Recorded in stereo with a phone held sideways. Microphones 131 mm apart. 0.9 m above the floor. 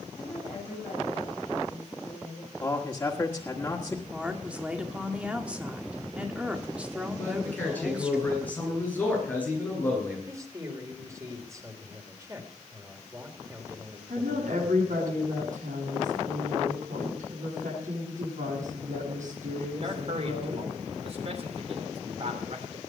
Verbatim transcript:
All his efforts had not succeeded. Art was laid upon the outside, and earth was thrown over the caretaker over at the summer resort has even a lowland. This theory exceeds something of a check on our flock counted on. And not everybody in that town is on the point of affecting the device of that mysterious. Dark hurried along, especially the proper rectum.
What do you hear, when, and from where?
0.1 s a woman speaking: 30° left (ahead or behind), 7 m
2.6 s a man speaking: 15° left (ahead or behind), 1.7 m
4.1 s a woman speaking: 10° right (ahead or behind), 1.8 m
7.2 s a man speaking: 10° left (ahead or behind), 9 m
10.3 s a man speaking: 25° right (ahead or behind), 3.5 m
14.1 s a woman speaking: 75° right (ahead or behind), 7 m
19.8 s a man speaking: 50° right (ahead or behind), 3 m